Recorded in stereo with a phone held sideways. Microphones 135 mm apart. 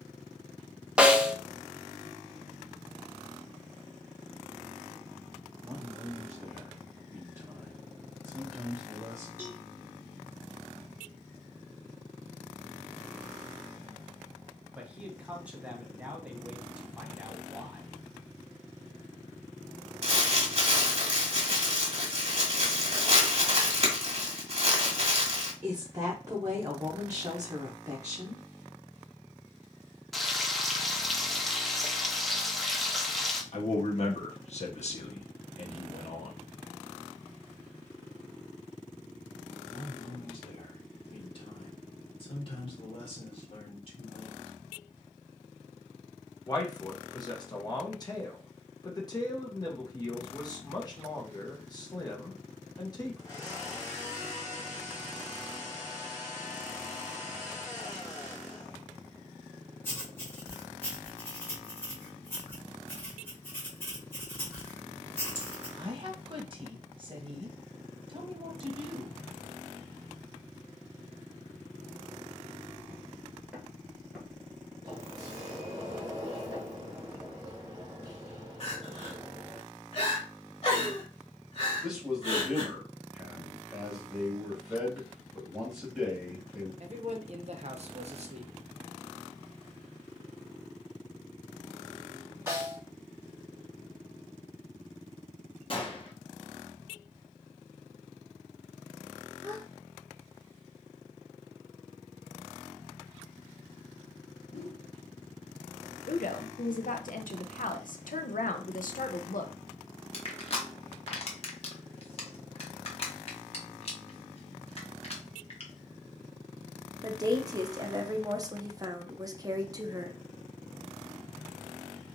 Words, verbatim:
One learns that in time, sometimes less. But he had come to them, and now they waited to find out why. Is that the way a woman shows her affection? I will remember, said Vasily, and he went on. One learns there in time. Sometimes the lesson is learned too late. Whitefoot possessed a long tail, but the tail of Nimbleheels was much longer, slim, and tapered. Said he. Tell me what to do. This was their dinner, and as they were fed but once a day, they... Everyone in the house was asleep. Udo, who was about to enter the palace, turned round with a startled look. The daintiest of every morsel he found was carried to her.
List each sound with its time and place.
1.0 s a snare drum: 10° right (ahead or behind), 0.6 m
5.6 s a man speaking: 20° right (ahead or behind), 0.7 m
9.4 s a cowbell: 15° right (ahead or behind), 1.0 m
14.8 s a man speaking: 10° right (ahead or behind), 1.0 m
20.0 s crumpling: 45° right (ahead or behind), 1.1 m
25.6 s a woman speaking: 25° right (ahead or behind), 0.9 m
30.1 s frying: centre (ahead or behind), 0.7 m
33.5 s a man speaking: 55° left (ahead or behind), 0.9 m
39.7 s a man speaking: 40° left (ahead or behind), 1.7 m
46.5 s a man speaking: 30° left (ahead or behind), 1.3 m
53.2 s a blender: 25° left (ahead or behind), 2.0 m
59.8 s writing: 15° left (ahead or behind), 1.6 m
65.8 s a woman speaking: 40° right (ahead or behind), 1.1 m
72.7 s footsteps: 10° right (ahead or behind), 2.5 m; by 74.7 s 10° left (ahead or behind), 1.3 m
74.8 s a sliding door: 30° right (ahead or behind), 1.1 m
78.6 s crying: 45° left (ahead or behind), 1.4 m
81.8 s a man speaking: 5° right (ahead or behind), 2.5 m
86.8 s a man speaking: 55° right (ahead or behind), 0.7 m
92.5 s a snare drum: 15° right (ahead or behind), 2 m
95.7 s a gunshot: 40° left (ahead or behind), 0.8 m
99.4 s a gasp: 15° left (ahead or behind), 2 m
104.5 s a whoosh: 55° left (ahead or behind), 1.3 m
106.1 s a woman speaking: 80° left, 0.6 m
110.1 s crushing: 45° left (ahead or behind), 0.9 m
117.0 s a woman speaking: 25° right (ahead or behind), 0.6 m